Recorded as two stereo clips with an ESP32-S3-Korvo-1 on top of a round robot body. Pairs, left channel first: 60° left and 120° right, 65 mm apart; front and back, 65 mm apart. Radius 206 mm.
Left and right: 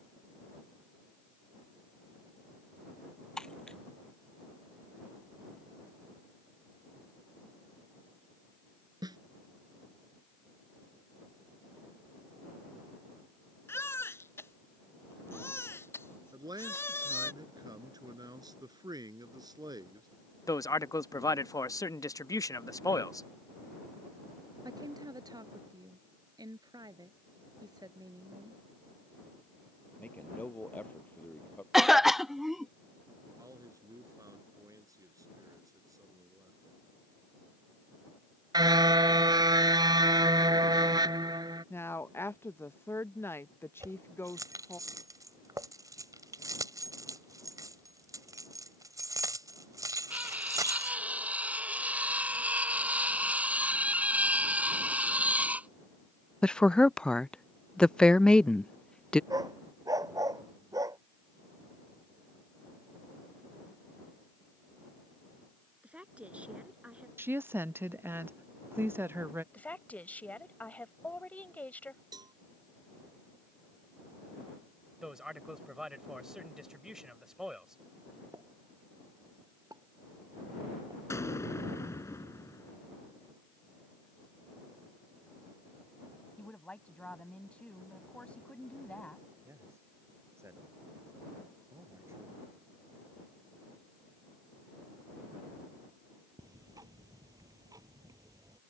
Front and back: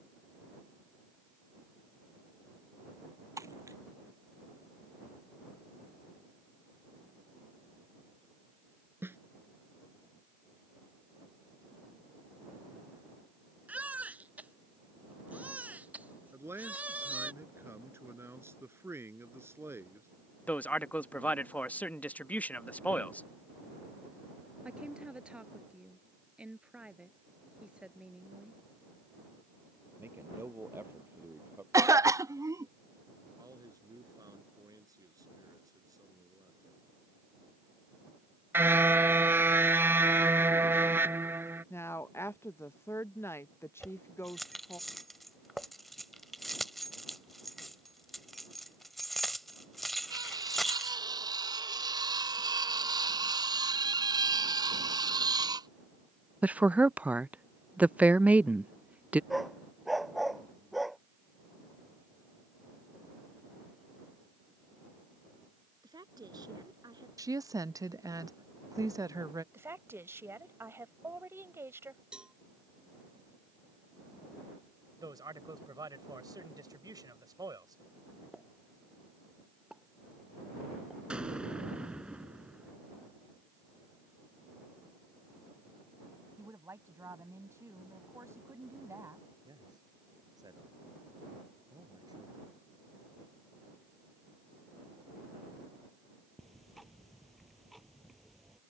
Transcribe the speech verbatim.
At last the time had come to announce the freeing of the slaves. Those articles provided for a certain distribution of the spoils. I came to have a talk with you, in private, he said meaningly. Make a noble effort for the recovery. All his newfound buoyancy of spirits had suddenly left him. Now, after the third night, the chief ghost called. But for her part, the fair maiden did. The fact is, she added, I have. She assented, and pleased at her. Re- the fact is, she added, I have already engaged her. Those articles provided for a certain distribution of the spoils. He would have liked to draw them in too, but of course he couldn't do that. Yes, said oh,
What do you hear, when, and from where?
3.4 s breaking glass: 140° left
9.0 s a snare drum: 125° right
13.7 s a baby crying: 110° left
16.3 s a man speaking: 125° right
20.5 s a man speaking: 65° left
24.6 s a woman speaking: 105° right
30.0 s a man speaking: 125° left
31.7 s a cough: 155° left
33.4 s a man speaking: 150° right
38.5 s a car horn: 125° right
41.7 s a woman speaking: 30° left
43.8 s keys jangling: 90° right
50.1 s cutlery clinking: 170° left
56.4 s a woman speaking: 130° left
59.3 s a dog barking: 90° right
65.8 s a woman speaking: 170° left
67.2 s a woman speaking: 170° right
69.5 s a woman speaking: 125° left
72.1 s a cowbell: 105° right
75.0 s a man speaking: 160° left
78.3 s a pop: 100° right
81.1 s an explosion: 105° left
86.4 s a woman speaking: 130° left
89.4 s a man speaking: 165° right
96.4 s ticking: 90° right